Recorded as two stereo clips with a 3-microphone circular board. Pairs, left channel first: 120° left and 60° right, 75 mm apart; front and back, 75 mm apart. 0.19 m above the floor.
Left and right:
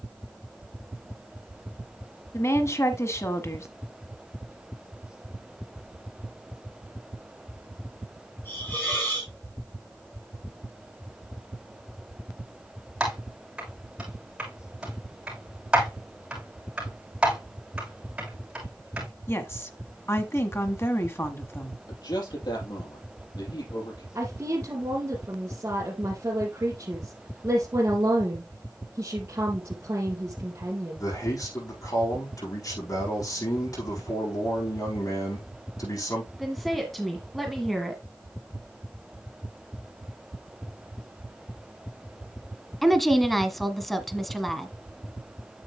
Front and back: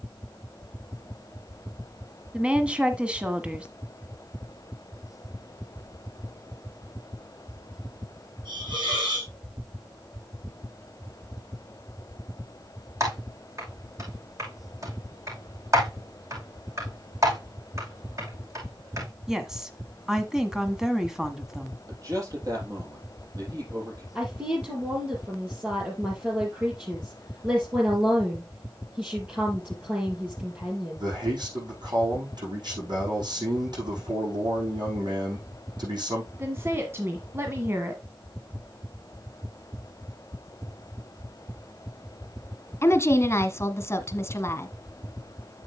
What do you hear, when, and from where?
2.3 s a woman speaking: 110° left, 1.4 m
8.4 s a hiss: straight behind, 5 m
13.0 s typing on a keyboard: 135° right, 6.5 m
19.3 s a woman speaking: 100° left, 1.3 m
21.9 s a man speaking: 140° left, 6 m
24.1 s a woman speaking: 115° right, 3.5 m
31.0 s a man speaking: 155° left, 8 m
36.4 s a woman speaking: 150° right, 1.6 m
42.8 s a woman speaking: 30° left, 1.3 m